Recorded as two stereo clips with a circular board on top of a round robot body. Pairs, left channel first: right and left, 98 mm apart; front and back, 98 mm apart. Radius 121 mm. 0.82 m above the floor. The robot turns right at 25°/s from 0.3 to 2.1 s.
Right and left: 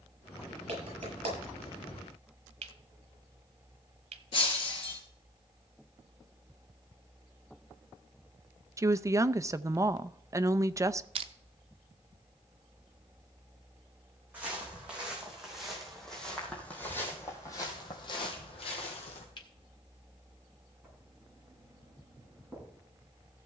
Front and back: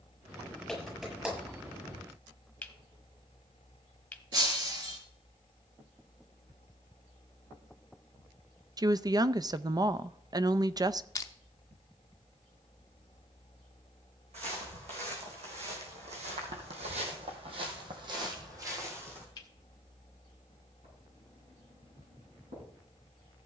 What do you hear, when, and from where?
0.7 s a clap: 85° left, 6.5 m; by 1.4 s 105° left, 6.5 m
2.6 s cutlery clinking: 75° left, 1.0 m
4.3 s breaking glass: 130° right, 2.5 m
8.8 s a woman speaking: 140° left, 0.6 m
11.2 s crushing: 60° left, 0.6 m
14.3 s footsteps: 165° left, 4 m; by 19.3 s 110° right, 2.5 m
19.4 s cutlery clinking: 50° right, 1.7 m
20.8 s writing: straight behind, 7.5 m